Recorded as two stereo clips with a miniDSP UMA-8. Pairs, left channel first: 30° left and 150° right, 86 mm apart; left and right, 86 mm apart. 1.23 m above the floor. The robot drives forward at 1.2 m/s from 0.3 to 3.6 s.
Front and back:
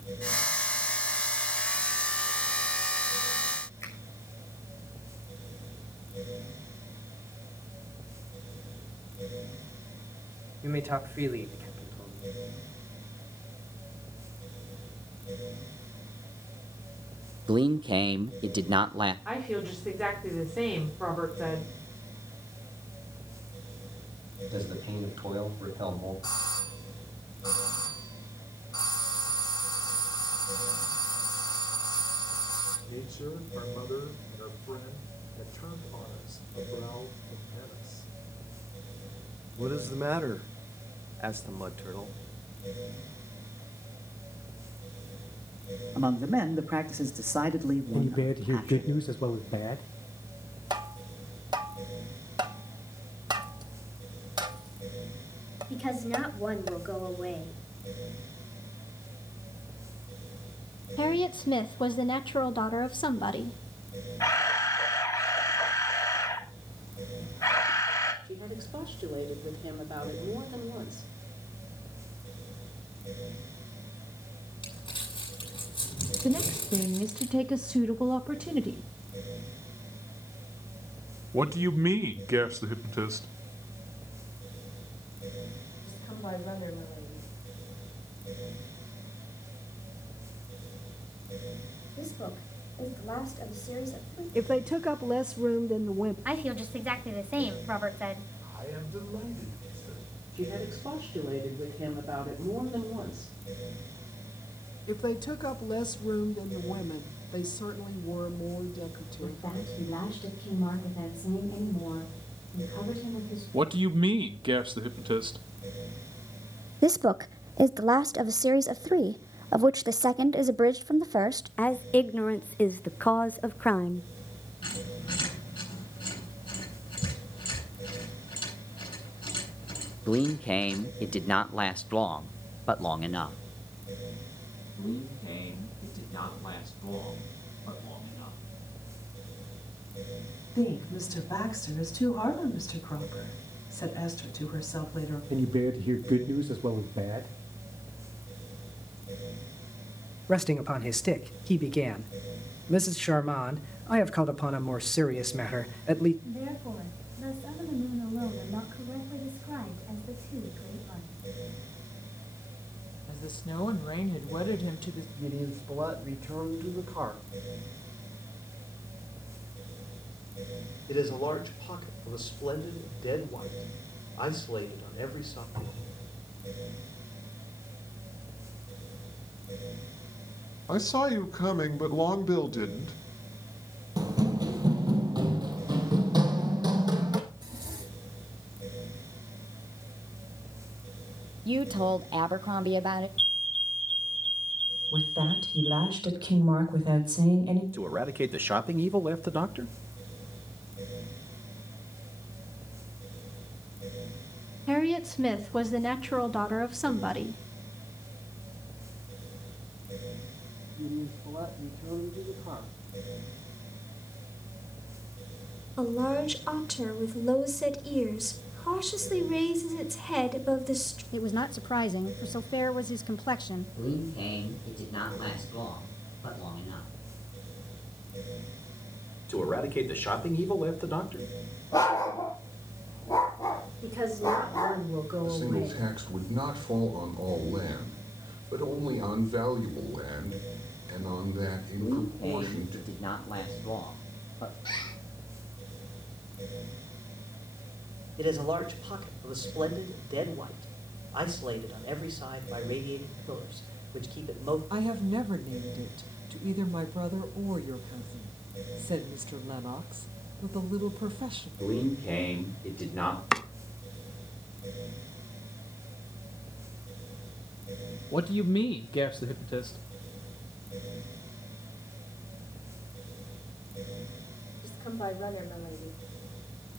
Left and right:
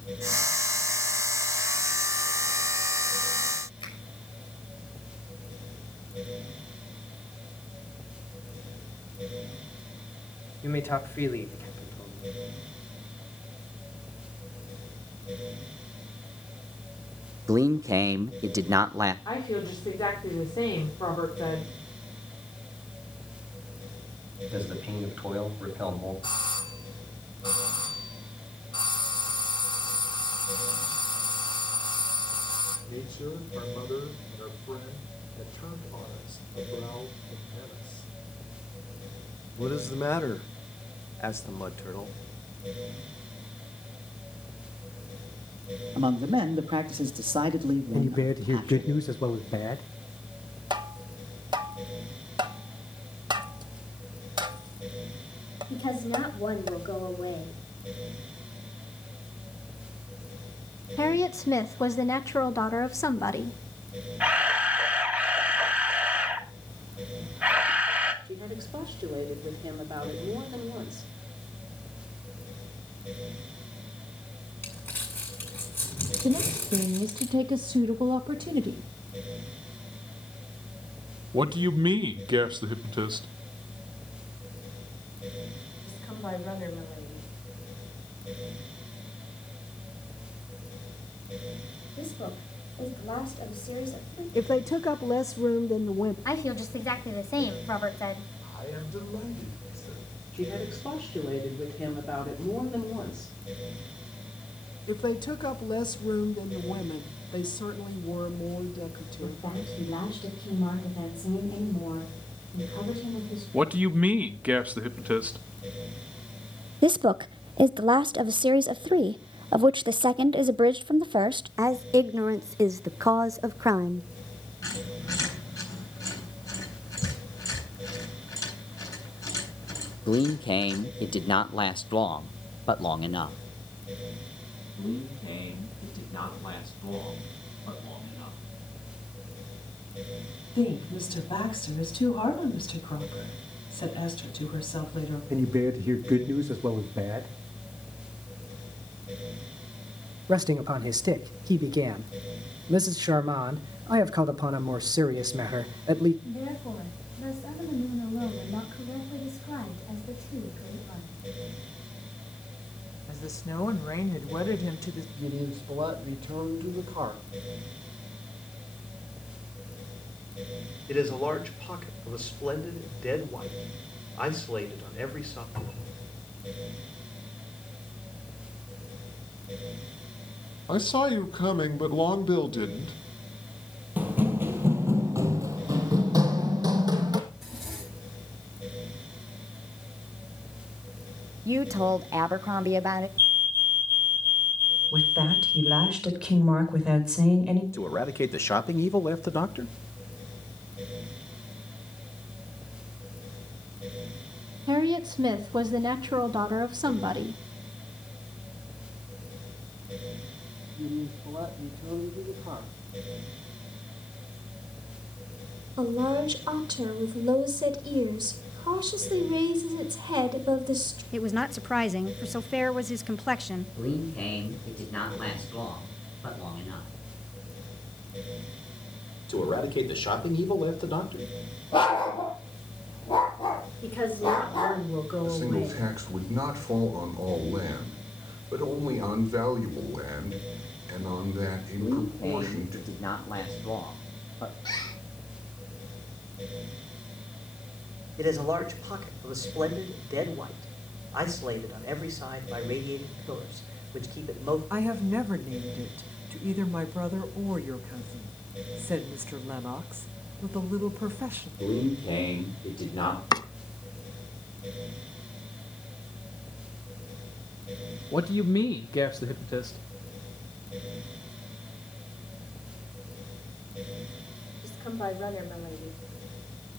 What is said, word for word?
You may talk freely, the captain told me. Gleam came. It did not last. I feel just exactly the same, Robert said. Does the pain of toil repel more? Nature, our mother, and our friend had turned on us, a brow of menace. What is the matter? Asked the mud turtle. Among the men, the practice is decidedly one. Can you bear to hear passion. Good news as well as bad? Because not one will go away. Harriet Smith was the natural daughter of somebody. She had expostulated with him about it more than once. The next thing is to take a suitable opportunity. What do you mean? Gasped the hypnotist. Just come by runner, my lady. This book is the last of a series of three. If they took up less room than the women. I feel just exactly the same, Robert said. I am delighted, he said. She had expostulated with him about it more than once. If they took up less room than the women, they certainly were more decorative. With that, he lashed at King Mark without saying any more, and covered him with his... What do you mean? Gasped the hypnotist. This book is the last of a series of three, of which the second is abridged from the first. As ignorance is the cause of crime. Gleam came. It did not last long, but long enough. Gleam came. It did not last long, but long enough. I think Mister Baxter is too hard on Mister Cropper, said Esther to herself later. Can you bear to hear good news as well as bad? Resting upon his stick, he began. Missus Charman, I have called upon a more serious matter, at least... Therefore, the sun and the moon alone are not correctly described as the two great ones. As the snow and rain had wedded him to the... Gideon Spilett returned to the cart. It is a large pocket of a splendid dead white, isolated on every side. I saw you coming, but Long Bill didn't. You told Abercrombie about it? With that, he lashed at King Mark without saying anything. To eradicate the shopping evil, laughed the doctor. Harriet Smith was the natural daughter of somebody. Gideon Spilett returned to the cart. A large otter with low-set ears cautiously raises its head above the street. It was not surprising, for so fair was his complexion. Gleam came. It did not last long, but long enough. To eradicate the shopping evil, laughed the doctor. Because not one will go away. A single tax would not fall on all land, but only on valuable land, and on that in Gleam proportion to... It did not last long, but... It is a large pocket of a splendid dead white, isolated on every side by radiating pillars, which keep it most... I have never named it to either my brother or your cousin, said Mister Lennox, with a little profession. Gleam came. It did not... What do you mean? Gasped the hypnotist. Just come by runner, my lady.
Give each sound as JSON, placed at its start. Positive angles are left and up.
{"t": 3.8, "sound": "a finger snap", "azimuth_deg": 85, "distance_m": 6.0}
{"t": 10.6, "sound": "a man speaking", "azimuth_deg": 150, "distance_m": 2.5}
{"t": 17.5, "sound": "a man speaking", "azimuth_deg": -140, "distance_m": 0.9}
{"t": 19.2, "sound": "a woman speaking", "azimuth_deg": 130, "distance_m": 3.5}
{"t": 24.5, "sound": "a man speaking", "azimuth_deg": -165, "distance_m": 7.5}
{"t": 26.2, "sound": "a doorbell", "azimuth_deg": 70, "distance_m": 10.0}
{"t": 32.9, "sound": "a man speaking", "azimuth_deg": 55, "distance_m": 9.5}
{"t": 39.6, "sound": "a man speaking", "azimuth_deg": 150, "distance_m": 1.3}
{"t": 46.0, "sound": "a man speaking", "azimuth_deg": -90, "distance_m": 1.9}
{"t": 47.9, "sound": "a man speaking", "azimuth_deg": 50, "distance_m": 1.0}
{"t": 50.7, "sound": "tapping", "azimuth_deg": -120, "distance_m": 1.3}
{"t": 55.7, "sound": "a woman speaking", "azimuth_deg": 120, "distance_m": 2.5}
{"t": 61.0, "sound": "a woman speaking", "azimuth_deg": 40, "distance_m": 1.4}
{"t": 64.2, "sound": "a camera shutter", "azimuth_deg": -15, "distance_m": 2.0}
{"t": 68.2, "sound": "a woman speaking", "azimuth_deg": -125, "distance_m": 3.5}
{"t": 74.6, "sound": "crumpling", "azimuth_deg": 25, "distance_m": 9.0}
{"t": 76.2, "sound": "a woman speaking", "azimuth_deg": -75, "distance_m": 1.5}
{"t": 81.3, "sound": "a man speaking", "azimuth_deg": -100, "distance_m": 1.2}
{"t": 85.8, "sound": "a woman speaking", "azimuth_deg": 20, "distance_m": 7.5}
{"t": 92.0, "sound": "a woman speaking", "azimuth_deg": 75, "distance_m": 6.5}
{"t": 94.3, "sound": "a woman speaking", "azimuth_deg": 135, "distance_m": 0.7}
{"t": 96.2, "sound": "a woman speaking", "azimuth_deg": 140, "distance_m": 2.0}
{"t": 98.4, "sound": "a man speaking", "azimuth_deg": 145, "distance_m": 5.5}
{"t": 100.3, "sound": "a woman speaking", "azimuth_deg": 170, "distance_m": 4.0}
{"t": 104.9, "sound": "a woman speaking", "azimuth_deg": 60, "distance_m": 1.6}
{"t": 109.2, "sound": "a woman speaking", "azimuth_deg": 60, "distance_m": 5.0}
{"t": 113.5, "sound": "a man speaking", "azimuth_deg": -165, "distance_m": 1.4}
{"t": 116.8, "sound": "a woman speaking", "azimuth_deg": -110, "distance_m": 0.6}
{"t": 121.6, "sound": "a woman speaking", "azimuth_deg": -40, "distance_m": 0.7}
{"t": 124.6, "sound": "a squeak", "azimuth_deg": 40, "distance_m": 9.0}
{"t": 130.1, "sound": "a man speaking", "azimuth_deg": 105, "distance_m": 0.6}
{"t": 134.8, "sound": "a man speaking", "azimuth_deg": 65, "distance_m": 10.0}
{"t": 140.6, "sound": "a woman speaking", "azimuth_deg": 75, "distance_m": 7.0}
{"t": 145.3, "sound": "a man speaking", "azimuth_deg": -145, "distance_m": 1.2}
{"t": 150.3, "sound": "a man speaking", "azimuth_deg": -55, "distance_m": 1.3}
{"t": 156.2, "sound": "a woman speaking", "azimuth_deg": 145, "distance_m": 7.0}
{"t": 163.1, "sound": "a woman speaking", "azimuth_deg": 40, "distance_m": 1.5}
{"t": 165.2, "sound": "a man speaking", "azimuth_deg": -95, "distance_m": 2.5}
{"t": 170.9, "sound": "a man speaking", "azimuth_deg": 15, "distance_m": 5.0}
{"t": 175.6, "sound": "a cupboard door", "azimuth_deg": 175, "distance_m": 8.5}
{"t": 180.7, "sound": "a man speaking", "azimuth_deg": 75, "distance_m": 1.5}
{"t": 184.0, "sound": "running footsteps", "azimuth_deg": -155, "distance_m": 1.7}
{"t": 187.3, "sound": "a zipper", "azimuth_deg": 180, "distance_m": 9.5}
{"t": 191.4, "sound": "a woman speaking", "azimuth_deg": -140, "distance_m": 1.0}
{"t": 193.2, "sound": "a fire alarm", "azimuth_deg": -50, "distance_m": 2.5}
{"t": 194.9, "sound": "a woman speaking", "azimuth_deg": -170, "distance_m": 5.5}
{"t": 197.7, "sound": "a man speaking", "azimuth_deg": 145, "distance_m": 1.2}
{"t": 204.7, "sound": "a woman speaking", "azimuth_deg": -65, "distance_m": 1.2}
{"t": 210.7, "sound": "a man speaking", "azimuth_deg": -130, "distance_m": 2.5}
{"t": 215.8, "sound": "a woman speaking", "azimuth_deg": -60, "distance_m": 2.0}
{"t": 221.1, "sound": "a woman speaking", "azimuth_deg": 0, "distance_m": 0.9}
{"t": 223.8, "sound": "a man speaking", "azimuth_deg": 15, "distance_m": 7.0}
{"t": 229.3, "sound": "a man speaking", "azimuth_deg": 95, "distance_m": 4.0}
{"t": 231.7, "sound": "a dog barking", "azimuth_deg": 75, "distance_m": 7.0}
{"t": 233.8, "sound": "a woman speaking", "azimuth_deg": 160, "distance_m": 4.5}
{"t": 235.2, "sound": "a man speaking", "azimuth_deg": -140, "distance_m": 4.5}
{"t": 241.8, "sound": "a man speaking", "azimuth_deg": 40, "distance_m": 1.9}
{"t": 244.7, "sound": "a bird", "azimuth_deg": 55, "distance_m": 3.0}
{"t": 248.2, "sound": "a man speaking", "azimuth_deg": -140, "distance_m": 4.0}
{"t": 254.7, "sound": "a woman speaking", "azimuth_deg": -155, "distance_m": 1.5}
{"t": 261.6, "sound": "a man speaking", "azimuth_deg": 100, "distance_m": 4.0}
{"t": 263.3, "sound": "chopping", "azimuth_deg": 115, "distance_m": 0.7}
{"t": 268.1, "sound": "a man speaking", "azimuth_deg": 50, "distance_m": 1.1}
{"t": 274.6, "sound": "a woman speaking", "azimuth_deg": 45, "distance_m": 4.0}